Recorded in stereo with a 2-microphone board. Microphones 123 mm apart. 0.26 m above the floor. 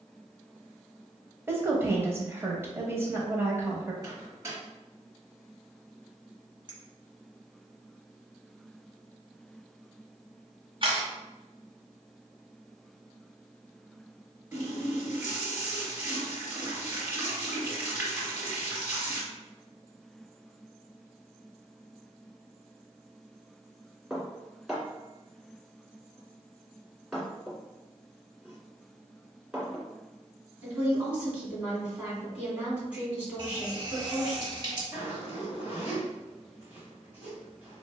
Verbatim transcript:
Physical pain doesn't hurt, at least not what I call hurt. And will you also keep in mind the fact that the amount of dream distortion is proportional?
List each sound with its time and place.
1.5 s a woman speaking: 20° right (ahead or behind), 0.9 m
4.0 s a microwave: 25° right (ahead or behind), 1.7 m
6.7 s a clink: 40° right (ahead or behind), 0.7 m
10.8 s a camera shutter: 45° right (ahead or behind), 1.6 m
14.5 s a running tap: 20° right (ahead or behind), 1.7 m
24.1 s dishes clattering: 5° right (ahead or behind), 1.7 m
30.6 s a woman speaking: 15° right (ahead or behind), 1.9 m
33.4 s a running tap: 40° right (ahead or behind), 1.3 m
34.9 s a zipper: 15° right (ahead or behind), 2.0 m